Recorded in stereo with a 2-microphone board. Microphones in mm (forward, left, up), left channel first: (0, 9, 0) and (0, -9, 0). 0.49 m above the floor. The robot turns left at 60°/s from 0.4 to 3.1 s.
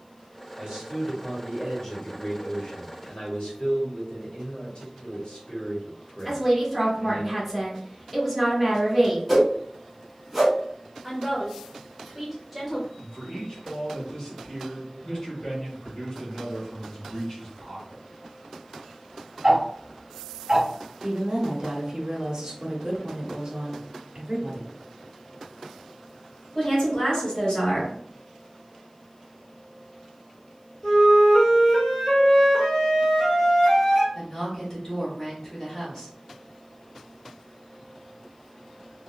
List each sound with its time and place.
0.6 s a man speaking: 125° right, 1.6 m; by 7.2 s 85° left, 1.6 m
6.2 s a woman speaking: 5° left (ahead or behind), 1.0 m
9.3 s a whoosh: 5° left (ahead or behind), 1.4 m
11.0 s a woman speaking: 5° right (ahead or behind), 1.2 m
13.0 s a man speaking: 35° left (ahead or behind), 1.6 m
19.4 s ticking: 20° right (ahead or behind), 1.0 m
21.0 s a woman speaking: 40° right (ahead or behind), 0.8 m
26.6 s a woman speaking: 50° left (ahead or behind), 1.5 m
30.8 s a flute: 25° left (ahead or behind), 1.3 m
34.1 s a woman speaking: 25° left (ahead or behind), 1.1 m